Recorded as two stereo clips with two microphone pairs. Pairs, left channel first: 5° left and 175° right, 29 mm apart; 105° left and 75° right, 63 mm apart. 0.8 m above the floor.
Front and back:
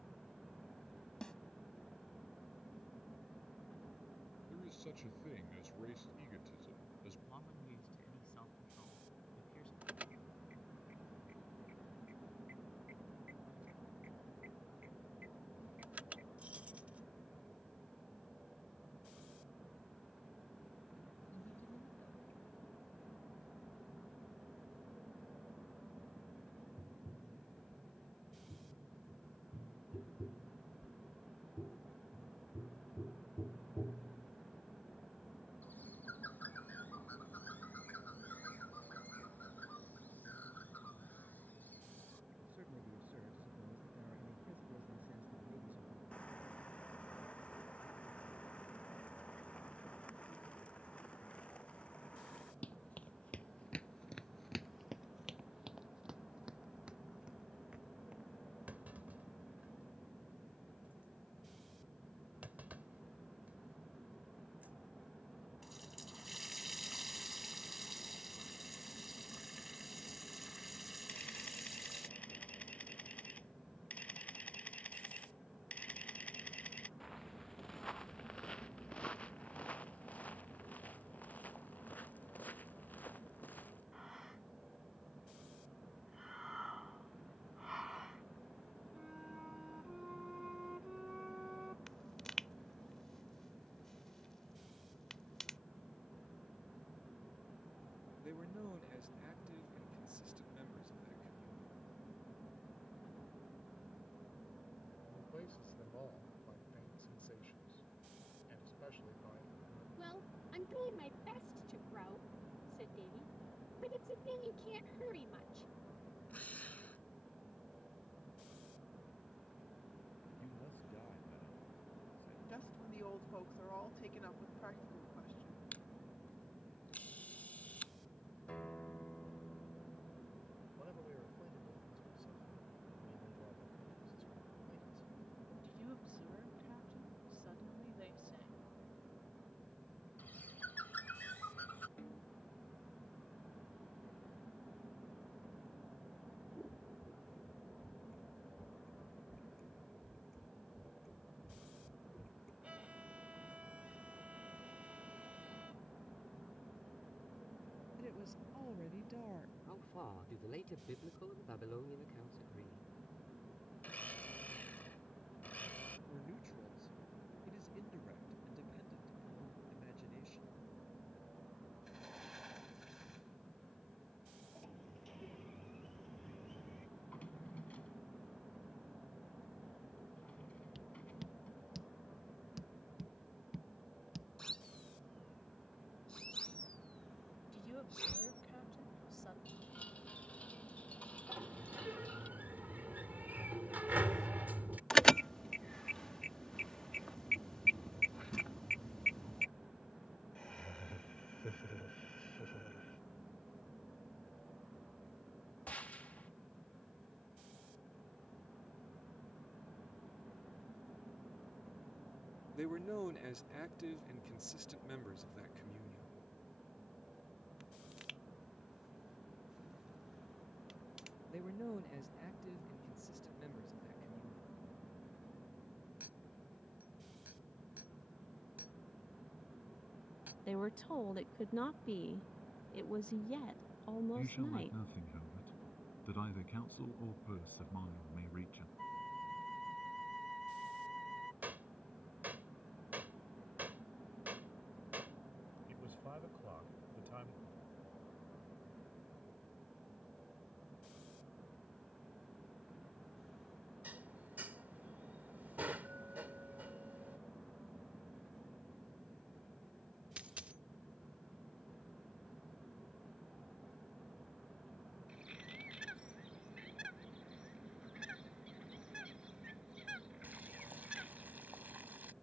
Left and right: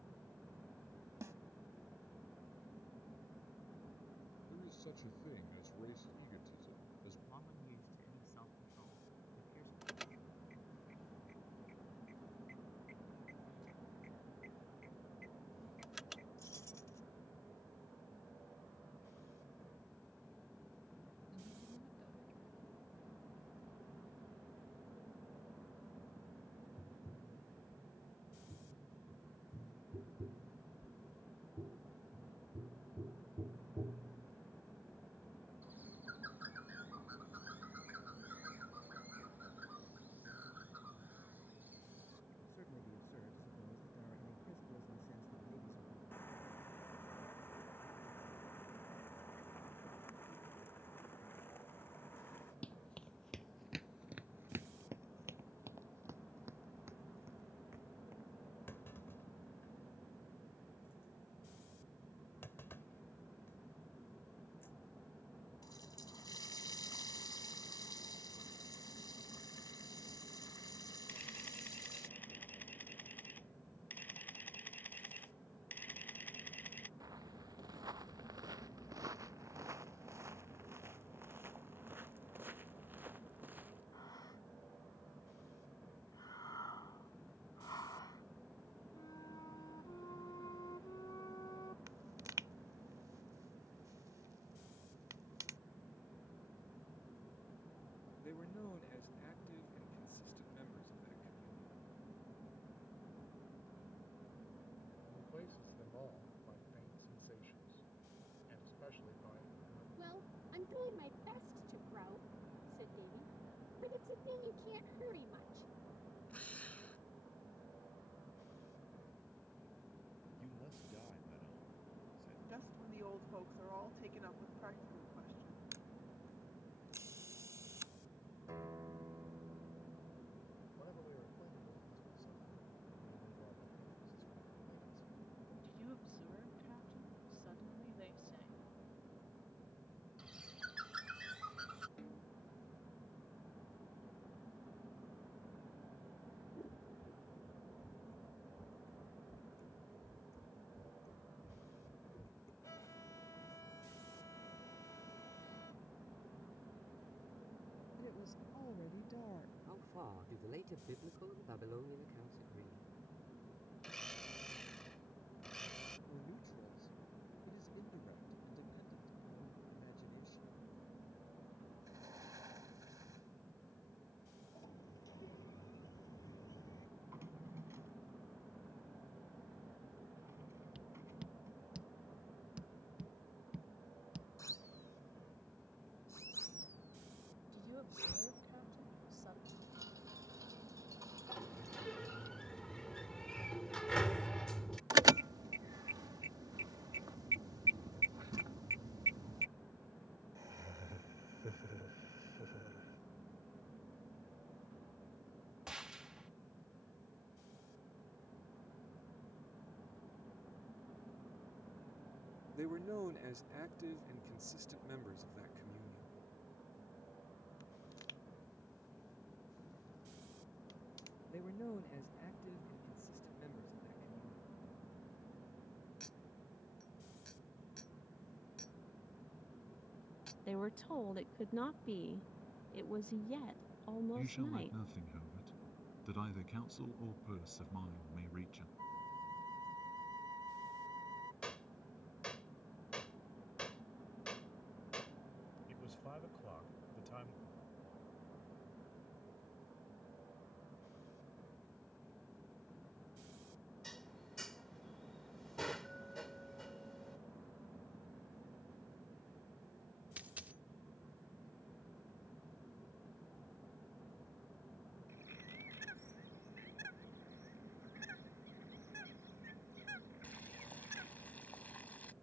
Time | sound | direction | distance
1.2 | a snare drum | 55° right | ?
4.5 | a man speaking | 105° left | ?
7.3 | a man speaking | 60° left | ?
9.8 | an alarm | 155° right | ?
16.4 | keys jangling | 145° left | ?
21.3 | a woman speaking | 15° left | ?
26.8 | tapping | 130° left | ?
29.9 | tapping | 85° right | ?
35.6 | a bird | 10° right | ?
42.3 | a man speaking | 155° left | ?
46.1 | crushing | 50° left | ?
52.6 | running footsteps | 40° left | ?
58.7 | a clunk | 160° left | ?
65.6 | a running tap | 100° left | ?
71.1 | a camera shutter | 45° left | ?
77.0 | footsteps | 85° right | ?
83.9 | breathing | 110° left | ?
88.9 | a flute | 110° left | ?
91.9 | a pop | 65° right | ?
98.2 | a man speaking | 155° left | ?
105.1 | a man speaking | 45° left | ?
110.0 | a woman speaking | 65° right | ?
116.3 | a drill | 40° left | ?
120.4 | a man speaking | 20° left | ?
122.5 | a woman speaking | 25° right | ?
125.7 | a camera shutter | 30° right | ?
128.5 | a guitar | 40° right | ?
130.8 | a man speaking | 115° left | ?
135.6 | a woman speaking | 140° right | ?
140.2 | a bird | 5° left | ?
142.0 | a snare drum | 30° left | ?
146.6 | scissors | 85° left | ?
152.6 | a violin | 140° left | ?
158.0 | a woman speaking | 90° left | ?
159.7 | a man speaking | 35° right | ?
163.8 | a blender | 25° left | ?
166.1 | a man speaking | 110° left | ?
171.8 | a sliding door | 100° right | ?
174.6 | a sliding door | 85° left | ?
177.0 | a drawer | 30° right | ?
180.8 | tapping | 105° right | ?
184.4 | a siren | 70° left | ?
187.5 | a woman speaking | 75° right | ?
189.4 | a chime | 40° right | ?
191.3 | a sliding door | 175° right | ?
194.9 | an alarm | 65° right | ?
200.3 | laughter | 55° right | ?
205.7 | a gunshot | 5° left | ?
212.5 | a man speaking | 105° right | ?
217.6 | a pop | 115° left | ?
221.3 | a man speaking | 100° left | ?
226.0 | a clink | 175° right | ?
230.5 | a woman speaking | 40° left | ?
234.2 | a man speaking | 15° left | ?
238.8 | a flute | 75° right | ?
241.4 | a gunshot | straight behind | ?
245.7 | a man speaking | 165° right | ?
253.8 | dishes clattering | 170° right | ?
260.2 | a dropped coin | 135° right | ?
265.1 | a bird | 120° right | ?
270.2 | boiling | 170° left | ?